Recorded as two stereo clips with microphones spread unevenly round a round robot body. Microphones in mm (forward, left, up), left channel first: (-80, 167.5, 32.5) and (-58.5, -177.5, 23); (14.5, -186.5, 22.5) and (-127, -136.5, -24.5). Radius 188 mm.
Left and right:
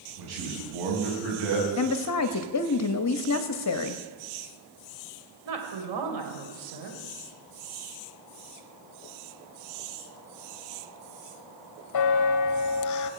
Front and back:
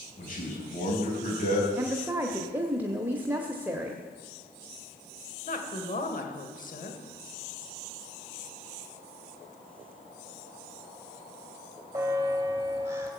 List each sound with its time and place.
0.2 s a man speaking: 50° right, 5.5 m
1.8 s a woman speaking: 105° left, 0.8 m
5.5 s a woman speaking: 55° right, 3 m
11.9 s a bell: 105° left, 0.7 m